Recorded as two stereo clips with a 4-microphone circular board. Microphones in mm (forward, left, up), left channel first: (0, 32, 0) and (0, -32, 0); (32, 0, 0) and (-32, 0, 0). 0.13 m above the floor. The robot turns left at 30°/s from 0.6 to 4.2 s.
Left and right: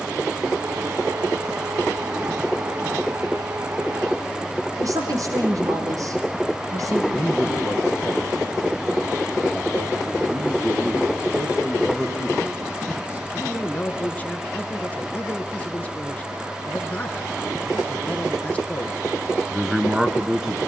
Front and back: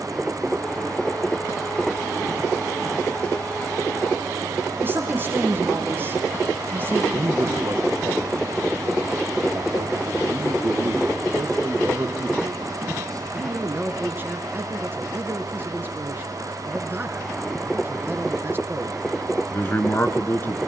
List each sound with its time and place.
4.8 s a woman speaking: 125° right, 5.5 m
7.1 s a man speaking: 160° right, 4 m
13.3 s a man speaking: 145° left, 1.5 m
19.5 s a man speaking: 15° right, 1.3 m